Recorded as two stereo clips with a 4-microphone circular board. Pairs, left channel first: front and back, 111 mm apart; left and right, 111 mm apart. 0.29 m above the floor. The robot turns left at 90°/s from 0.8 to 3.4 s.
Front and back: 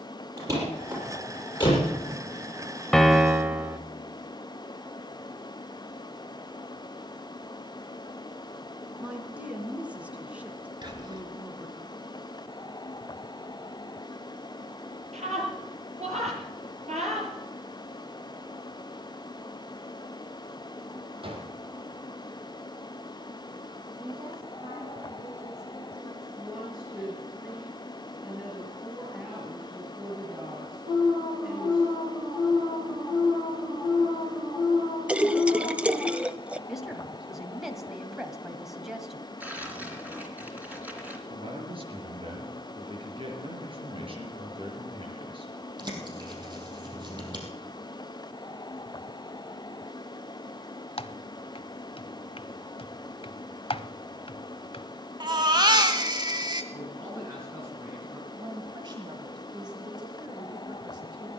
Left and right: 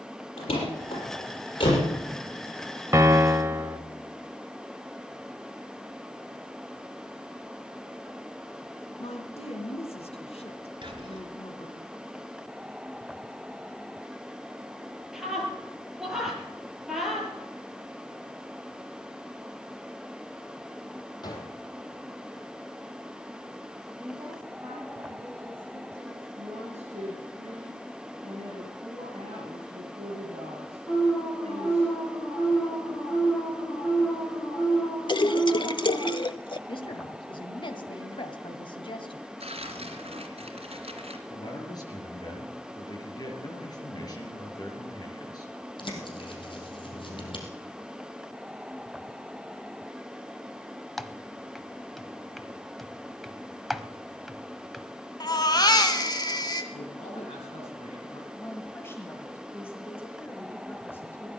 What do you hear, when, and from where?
0.4 s a door slam: 120° left, 6.5 m; by 1.9 s 25° left, 6.5 m
2.9 s a piano: 80° right, 0.9 m; by 3.8 s 120° right, 0.9 m
9.0 s a woman speaking: 105° left, 2.5 m
10.8 s whispering: 130° right, 3.5 m
15.1 s a scream: 175° right, 6 m
21.2 s a gunshot: 145° left, 2.5 m
24.0 s a woman speaking: 155° right, 5.5 m
26.4 s a woman speaking: 100° right, 4.5 m
30.9 s an alarm: 175° left, 8 m
35.1 s a splash: 105° left, 0.7 m
36.7 s a woman speaking: 95° left, 2 m
39.4 s tearing paper: 105° right, 2.5 m
41.3 s a man speaking: 145° left, 5 m
45.8 s a bird: 130° left, 3.5 m
51.0 s typing on a keyboard: straight ahead, 0.8 m
55.2 s a baby crying: 135° left, 1.8 m
56.7 s a man speaking: 115° left, 3.5 m
58.3 s a woman speaking: 150° left, 1.3 m